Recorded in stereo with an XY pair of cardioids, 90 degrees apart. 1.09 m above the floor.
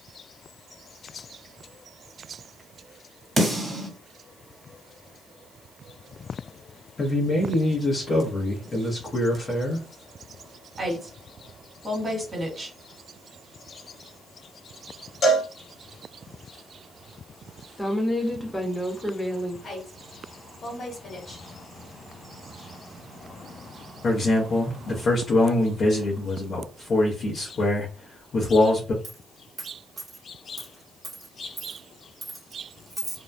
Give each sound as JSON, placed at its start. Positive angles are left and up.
{"t": 3.4, "sound": "a snare drum", "azimuth_deg": -25, "distance_m": 1.5}
{"t": 7.0, "sound": "a man speaking", "azimuth_deg": 45, "distance_m": 0.9}
{"t": 10.8, "sound": "a woman speaking", "azimuth_deg": -25, "distance_m": 1.6}
{"t": 15.2, "sound": "a cowbell", "azimuth_deg": 65, "distance_m": 1.1}
{"t": 17.8, "sound": "a woman speaking", "azimuth_deg": 10, "distance_m": 1.0}
{"t": 19.6, "sound": "a woman speaking", "azimuth_deg": 55, "distance_m": 1.6}
{"t": 24.0, "sound": "a man speaking", "azimuth_deg": 60, "distance_m": 0.9}
{"t": 29.0, "sound": "a dropped coin", "azimuth_deg": -25, "distance_m": 1.2}